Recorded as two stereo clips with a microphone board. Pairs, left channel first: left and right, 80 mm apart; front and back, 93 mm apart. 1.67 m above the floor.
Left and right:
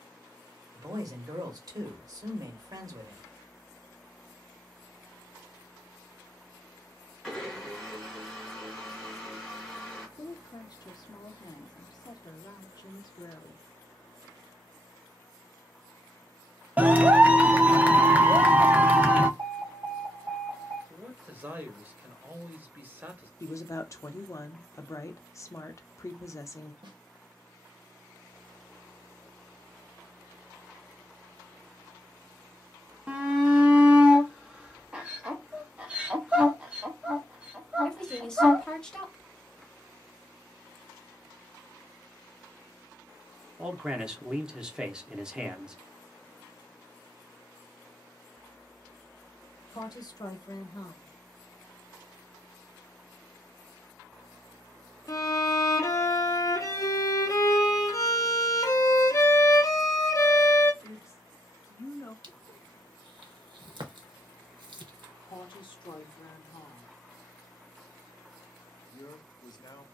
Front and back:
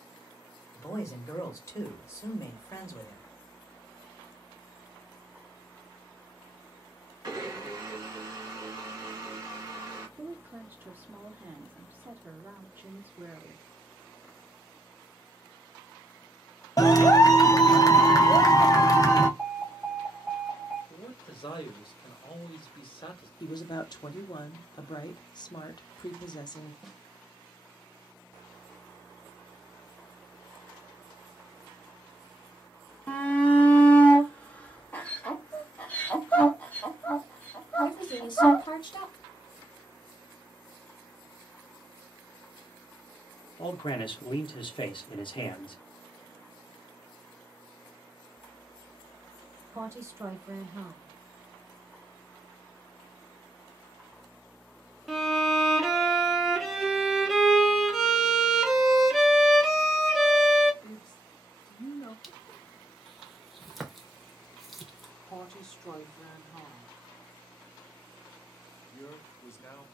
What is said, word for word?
Boys and girls, too, soon made friends with him. Billy clenched her small hands and set her around Jim's robe. What desires can always be satisfied? He was about twenty-one, a bright, smart, prepossessing. Everything is so parched up. Old Grannis leaned his face in his hands. Haughty strife ran high. You know. Haughty strife ran high. Europe was now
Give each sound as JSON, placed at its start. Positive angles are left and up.
{"t": 0.8, "sound": "a man speaking", "azimuth_deg": -55, "distance_m": 1.1}
{"t": 7.2, "sound": "a blender", "azimuth_deg": 175, "distance_m": 1.4}
{"t": 10.2, "sound": "a woman speaking", "azimuth_deg": 115, "distance_m": 0.5}
{"t": 16.8, "sound": "a clap", "azimuth_deg": -25, "distance_m": 0.5}
{"t": 19.4, "sound": "an alarm", "azimuth_deg": -110, "distance_m": 1.7}
{"t": 20.9, "sound": "a man speaking", "azimuth_deg": -25, "distance_m": 0.9}
{"t": 23.4, "sound": "a woman speaking", "azimuth_deg": 40, "distance_m": 0.5}
{"t": 26.8, "sound": "a snare drum", "azimuth_deg": -90, "distance_m": 0.8}
{"t": 33.1, "sound": "a shout", "azimuth_deg": -40, "distance_m": 0.6}
{"t": 37.9, "sound": "a woman speaking", "azimuth_deg": 10, "distance_m": 0.9}
{"t": 43.6, "sound": "a man speaking", "azimuth_deg": -10, "distance_m": 0.7}
{"t": 49.7, "sound": "a woman speaking", "azimuth_deg": 120, "distance_m": 0.7}
{"t": 55.1, "sound": "a violin", "azimuth_deg": 90, "distance_m": 0.6}
{"t": 60.8, "sound": "a woman speaking", "azimuth_deg": 35, "distance_m": 0.8}
{"t": 62.2, "sound": "crushing", "azimuth_deg": -90, "distance_m": 0.6}
{"t": 65.3, "sound": "a woman speaking", "azimuth_deg": 85, "distance_m": 0.6}
{"t": 68.9, "sound": "a man speaking", "azimuth_deg": 60, "distance_m": 0.6}